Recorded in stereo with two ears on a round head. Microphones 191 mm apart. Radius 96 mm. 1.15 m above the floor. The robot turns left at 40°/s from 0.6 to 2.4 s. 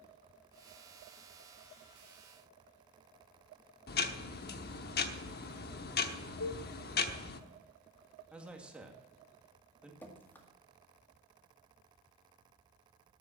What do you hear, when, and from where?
3.9 s ticking: 50° left (ahead or behind), 1.0 m
6.4 s dishes clattering: 85° left, 3 m
8.3 s a man speaking: 5° right (ahead or behind), 2 m
10.0 s dripping: 10° left (ahead or behind), 1.9 m